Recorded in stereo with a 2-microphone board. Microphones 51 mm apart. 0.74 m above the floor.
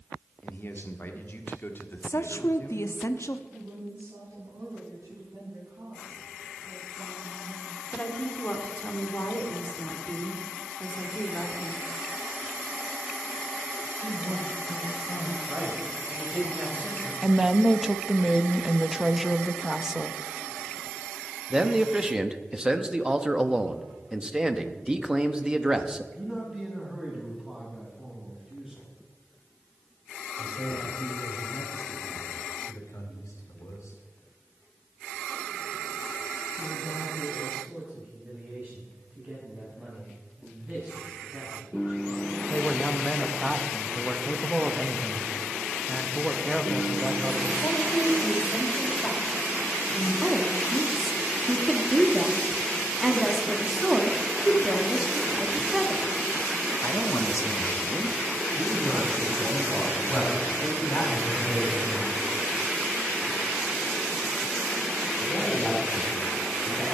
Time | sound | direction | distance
0.4 | a man speaking | 45° left (ahead or behind) | 1.4 m
2.0 | a woman speaking | 60° left (ahead or behind) | 0.8 m
3.5 | a woman speaking | 85° right | 6 m
7.9 | a woman speaking | 30° left (ahead or behind) | 1.9 m
14.0 | a woman speaking | 70° left (ahead or behind) | 3.5 m
15.5 | a man speaking | 35° right (ahead or behind) | 3.5 m
17.2 | a woman speaking | 10° right (ahead or behind) | 0.5 m
21.5 | a man speaking | 15° right (ahead or behind) | 0.8 m
26.1 | a man speaking | 25° right (ahead or behind) | 5 m
30.4 | a man speaking | 80° left | 3.5 m
36.6 | a man speaking | 35° right (ahead or behind) | 5 m
42.5 | a man speaking | 5° left (ahead or behind) | 0.9 m
47.5 | a woman speaking | 30° left (ahead or behind) | 2.5 m
50.2 | a woman speaking | 5° right (ahead or behind) | 1.1 m
56.8 | a man speaking | 65° left (ahead or behind) | 0.9 m
58.5 | a man speaking | 80° right | 5.5 m
60.1 | a man speaking | 35° left (ahead or behind) | 3 m
65.2 | a man speaking | 5° left (ahead or behind) | 3 m